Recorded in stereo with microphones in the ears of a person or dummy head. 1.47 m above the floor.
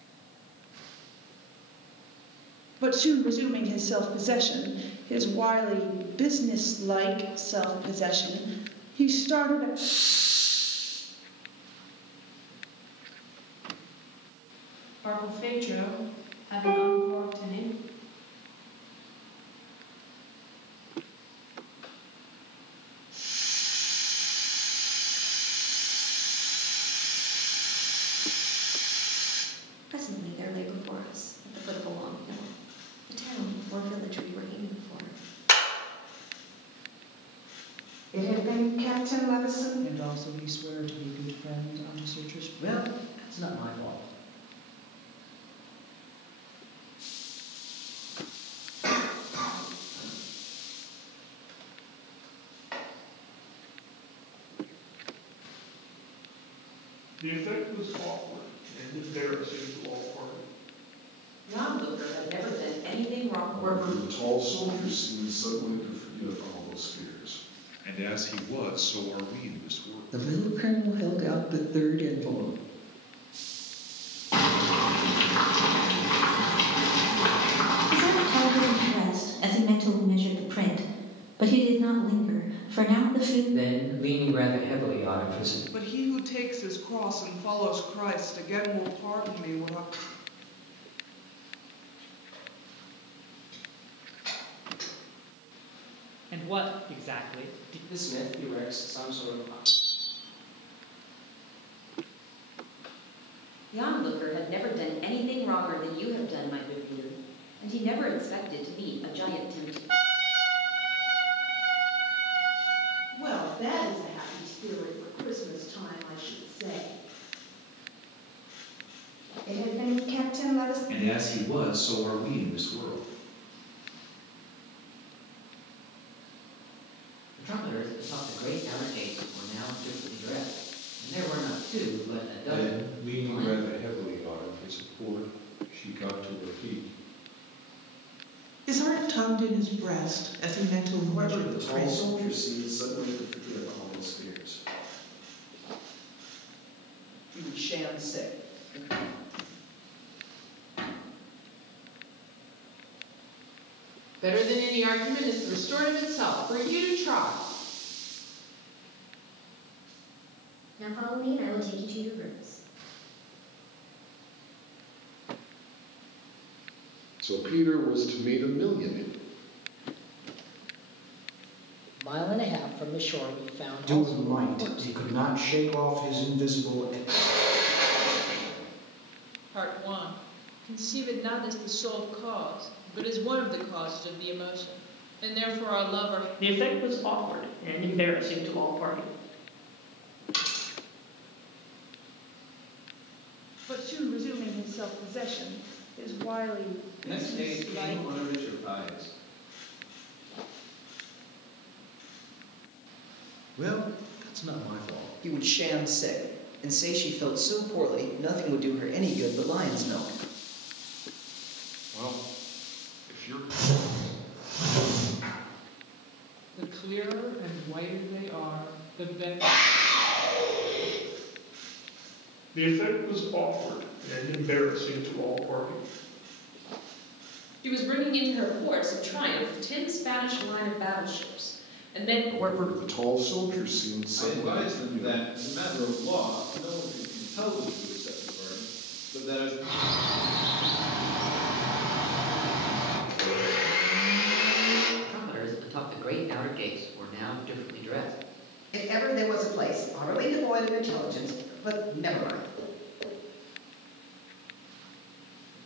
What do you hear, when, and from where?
2.8 s a woman speaking: 30° right (ahead or behind), 0.6 m
9.8 s a hiss: 10° right (ahead or behind), 1.0 m
15.0 s a woman speaking: 70° left (ahead or behind), 1.1 m
16.6 s a piano: 30° right (ahead or behind), 1.3 m
23.1 s a hiss: 15° right (ahead or behind), 2 m
29.9 s a woman speaking: 25° right (ahead or behind), 0.8 m
35.5 s a clap: 20° left (ahead or behind), 1.3 m
38.1 s a woman speaking: 15° right (ahead or behind), 1.4 m
39.8 s a woman speaking: 50° right (ahead or behind), 1.0 m
42.6 s a man speaking: 45° left (ahead or behind), 0.7 m
48.8 s a cough: 5° left (ahead or behind), 2 m
52.7 s chopping: centre (ahead or behind), 0.9 m
57.2 s a man speaking: 30° right (ahead or behind), 1.6 m
61.5 s a woman speaking: 10° right (ahead or behind), 1.9 m
63.5 s a man speaking: 30° right (ahead or behind), 1.9 m
67.8 s a man speaking: 55° left (ahead or behind), 0.7 m
70.1 s a woman speaking: 15° right (ahead or behind), 0.8 m
74.3 s boiling: 25° left (ahead or behind), 1.0 m
77.9 s a woman speaking: 25° right (ahead or behind), 0.9 m
83.5 s a man speaking: 20° right (ahead or behind), 1.5 m
85.7 s a woman speaking: 65° left (ahead or behind), 0.6 m
89.9 s a camera shutter: 15° left (ahead or behind), 1.8 m
96.3 s a man speaking: 35° right (ahead or behind), 0.5 m
97.9 s a man speaking: centre (ahead or behind), 1.9 m
99.7 s a bell: 5° left (ahead or behind), 0.6 m
103.7 s a woman speaking: 55° left (ahead or behind), 0.8 m
109.9 s a trumpet: 35° right (ahead or behind), 0.8 m
113.1 s a woman speaking: 15° left (ahead or behind), 1.1 m
119.5 s a woman speaking: 25° right (ahead or behind), 1.4 m
120.9 s a man speaking: 30° left (ahead or behind), 1.7 m
127.4 s a man speaking: 15° left (ahead or behind), 1.1 m
132.5 s a man speaking: 30° right (ahead or behind), 1.2 m
138.7 s a woman speaking: 65° right (ahead or behind), 0.7 m
141.1 s a man speaking: 15° left (ahead or behind), 1.9 m
144.7 s chopping: 35° left (ahead or behind), 1.1 m
147.3 s a man speaking: 5° right (ahead or behind), 1.4 m
148.9 s a drawer: 40° left (ahead or behind), 1.0 m
154.2 s a woman speaking: 75° right (ahead or behind), 0.7 m
160.8 s a woman speaking: 35° right (ahead or behind), 1.7 m
167.2 s a man speaking: 50° right (ahead or behind), 0.7 m
172.0 s a man speaking: 10° left (ahead or behind), 0.6 m
173.9 s a man speaking: 70° right (ahead or behind), 0.8 m
177.1 s a sliding door: 15° right (ahead or behind), 1.5 m
179.5 s a woman speaking: 25° right (ahead or behind), 0.6 m
186.4 s a man speaking: 40° left (ahead or behind), 0.7 m
190.3 s a dropped coin: 35° left (ahead or behind), 1.6 m
193.7 s a woman speaking: 5° left (ahead or behind), 0.6 m
197.0 s a man speaking: 5° right (ahead or behind), 2 m
203.6 s a man speaking: 60° right (ahead or behind), 0.7 m
205.2 s a man speaking: 45° right (ahead or behind), 0.9 m
211.9 s a man speaking: 10° right (ahead or behind), 0.7 m
213.5 s a whoosh: 80° right, 0.8 m
215.2 s a splash: 15° left (ahead or behind), 1.7 m
216.6 s a woman speaking: 25° right (ahead or behind), 0.8 m
219.4 s a scream: 10° left (ahead or behind), 1.6 m
222.5 s a man speaking: 35° left (ahead or behind), 1.5 m
227.6 s a woman speaking: 35° left (ahead or behind), 1.2 m
232.3 s a man speaking: 10° right (ahead or behind), 0.5 m
234.2 s a man speaking: 20° left (ahead or behind), 2 m
239.6 s a bird: 15° right (ahead or behind), 1.2 m
243.1 s a blender: 55° left (ahead or behind), 0.6 m
245.0 s a man speaking: 45° right (ahead or behind), 0.8 m
248.7 s a man speaking: 65° left (ahead or behind), 1.1 m
252.6 s tapping: 35° right (ahead or behind), 1.2 m